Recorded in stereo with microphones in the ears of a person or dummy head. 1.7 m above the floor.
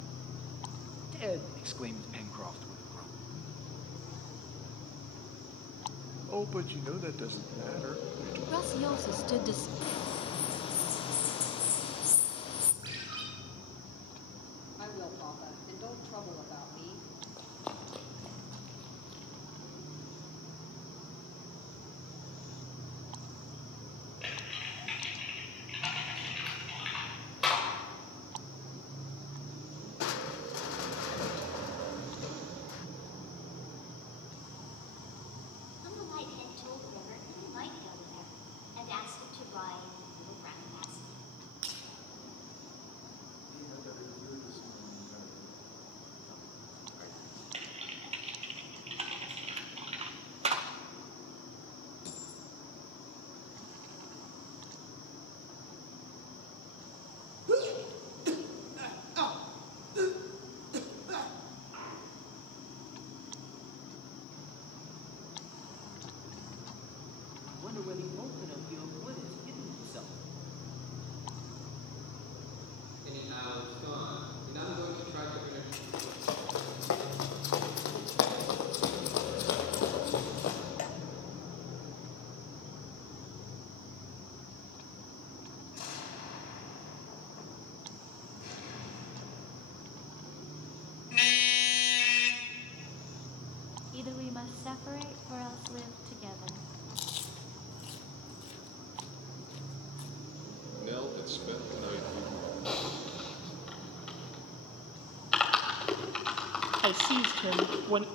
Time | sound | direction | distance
1.1 | a man speaking | 5° right (ahead or behind) | 1.1 m
6.3 | a man speaking | 10° right (ahead or behind) | 0.8 m
8.5 | a woman speaking | 80° left | 0.7 m
9.8 | a bird | 30° left (ahead or behind) | 1.0 m
12.8 | a ringtone | 25° right (ahead or behind) | 7.5 m
14.8 | a woman speaking | 30° left (ahead or behind) | 4 m
17.4 | running footsteps | 15° left (ahead or behind) | 3 m
24.2 | typing on a keyboard | 5° left (ahead or behind) | 9.5 m
30.0 | crushing | 70° left (ahead or behind) | 0.5 m
35.8 | a woman speaking | 85° left | 6 m
41.6 | breaking glass | 70° right (ahead or behind) | 7.5 m
43.5 | a man speaking | 75° left (ahead or behind) | 7 m
47.5 | typing on a keyboard | 35° right (ahead or behind) | 1.8 m
52.0 | a dropped coin | 75° left (ahead or behind) | 6 m
57.5 | a shout | 55° right (ahead or behind) | 2.0 m
61.7 | a clunk | 80° right | 4 m
67.5 | a man speaking | 10° right (ahead or behind) | 3.5 m
73.0 | a man speaking | 55° right (ahead or behind) | 5 m
75.7 | running footsteps | 70° left (ahead or behind) | 4.5 m
80.8 | dripping | 40° left (ahead or behind) | 2 m
85.7 | an explosion | 55° left (ahead or behind) | 5.5 m
91.1 | a car horn | 55° left (ahead or behind) | 4.5 m
93.9 | a woman speaking | 5° right (ahead or behind) | 1.2 m
97.0 | chewing | 40° left (ahead or behind) | 1.1 m
100.8 | a man speaking | 35° right (ahead or behind) | 2.5 m
102.7 | typing on a keyboard | 5° left (ahead or behind) | 3 m
106.8 | a woman speaking | 25° right (ahead or behind) | 1.0 m